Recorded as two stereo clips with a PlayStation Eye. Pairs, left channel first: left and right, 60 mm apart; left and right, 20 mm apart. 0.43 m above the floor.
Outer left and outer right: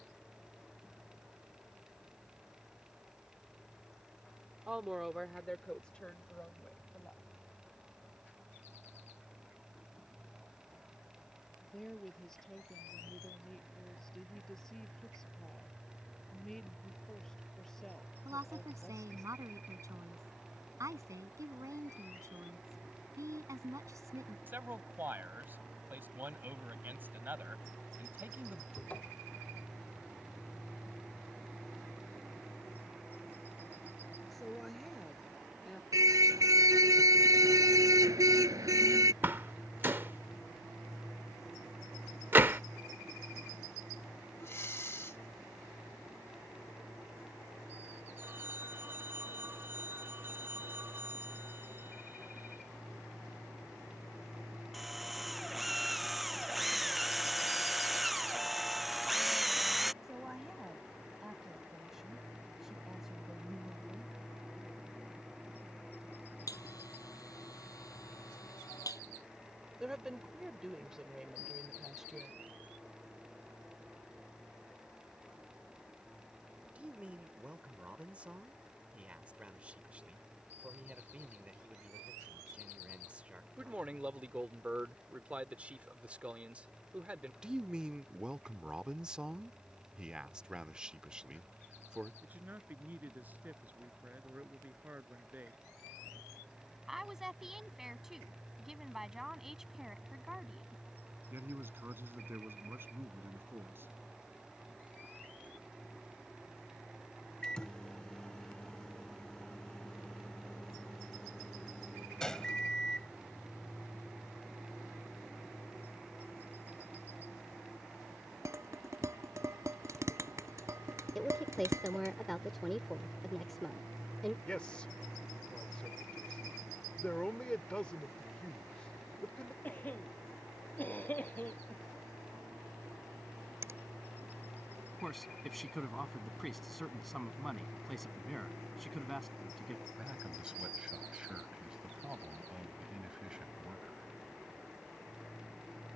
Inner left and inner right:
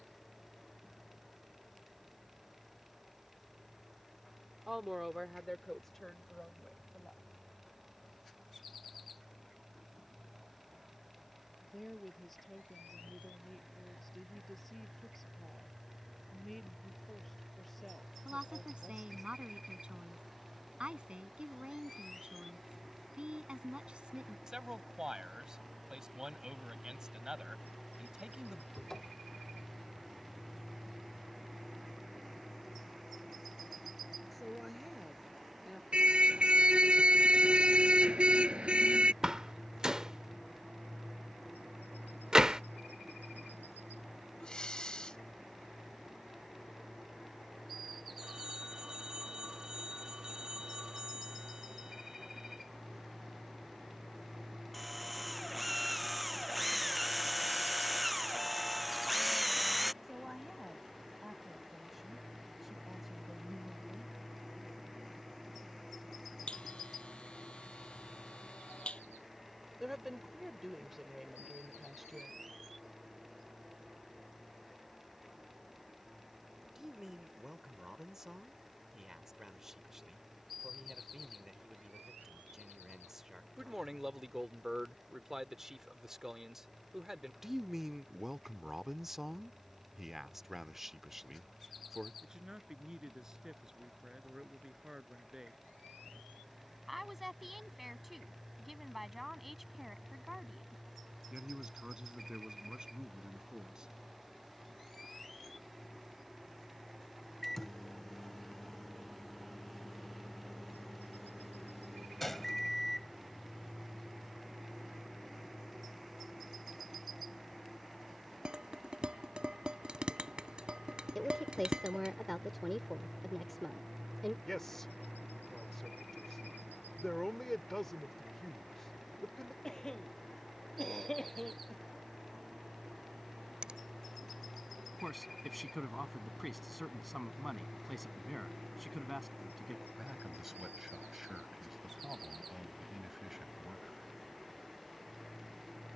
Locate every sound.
4.7 s a woman speaking: 20° right (ahead or behind); by 7.2 s 25° left (ahead or behind)
11.6 s a woman speaking: 10° left (ahead or behind)
18.2 s a woman speaking: 60° right (ahead or behind)
24.5 s a man speaking: 35° right (ahead or behind)
28.8 s a cupboard door: 25° left (ahead or behind)
34.3 s a woman speaking: centre (ahead or behind)
35.9 s a car horn: 70° right (ahead or behind)
39.2 s a door slam: 40° right (ahead or behind)
44.4 s breathing: 45° left (ahead or behind)
48.2 s a phone ringing: 35° right (ahead or behind)
54.7 s a drill: 5° right (ahead or behind)
60.0 s a woman speaking: 5° right (ahead or behind)
66.5 s a buzzer: 75° left (ahead or behind)
69.8 s a woman speaking: 10° right (ahead or behind)
76.8 s a man speaking: 20° right (ahead or behind)
83.6 s a man speaking: 25° right (ahead or behind)
87.4 s a man speaking: 15° right (ahead or behind)
92.2 s a man speaking: 30° right (ahead or behind)
96.9 s a woman speaking: 10° right (ahead or behind)
101.3 s a man speaking: 40° right (ahead or behind)
107.4 s a microwave: 15° left (ahead or behind)
112.2 s a gunshot: 10° left (ahead or behind)
118.5 s dishes clattering: 55° right (ahead or behind)
121.2 s a woman speaking: 5° left (ahead or behind)
124.5 s a man speaking: 20° left (ahead or behind)
129.6 s a cough: 30° left (ahead or behind)
133.6 s a finger snap: 50° right (ahead or behind)
135.0 s a man speaking: centre (ahead or behind)
139.9 s a man speaking: 15° right (ahead or behind)